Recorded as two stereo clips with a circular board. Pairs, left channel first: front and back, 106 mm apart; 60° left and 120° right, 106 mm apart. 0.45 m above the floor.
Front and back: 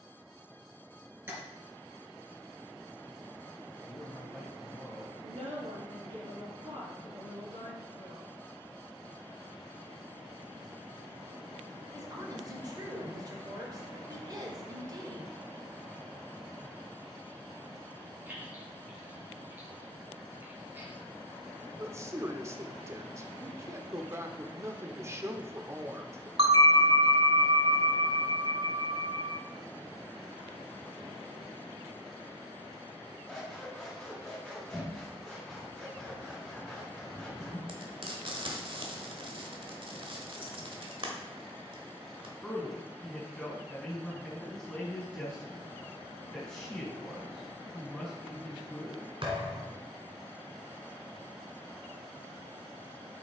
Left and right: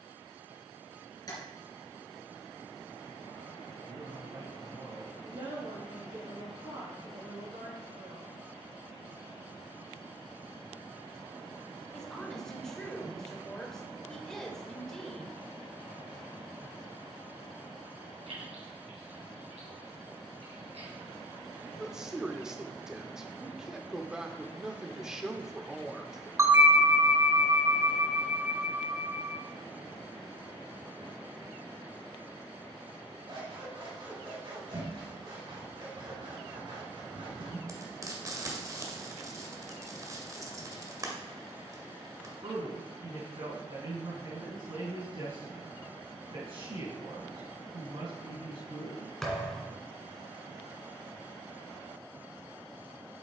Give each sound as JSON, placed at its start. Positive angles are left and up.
{"t": 1.3, "sound": "tapping", "azimuth_deg": 110, "distance_m": 3.0}
{"t": 3.9, "sound": "a man speaking", "azimuth_deg": -95, "distance_m": 2.5}
{"t": 5.2, "sound": "a woman speaking", "azimuth_deg": -155, "distance_m": 4.0}
{"t": 11.9, "sound": "a woman speaking", "azimuth_deg": 145, "distance_m": 1.6}
{"t": 18.3, "sound": "keys jangling", "azimuth_deg": -110, "distance_m": 3.0}
{"t": 21.8, "sound": "a woman speaking", "azimuth_deg": 165, "distance_m": 0.8}
{"t": 26.4, "sound": "a bell", "azimuth_deg": 180, "distance_m": 0.9}
{"t": 33.3, "sound": "scissors", "azimuth_deg": -90, "distance_m": 4.0}
{"t": 37.7, "sound": "frying", "azimuth_deg": -170, "distance_m": 1.4}
{"t": 42.4, "sound": "a man speaking", "azimuth_deg": -85, "distance_m": 4.0}
{"t": 49.2, "sound": "a thud", "azimuth_deg": 145, "distance_m": 2.0}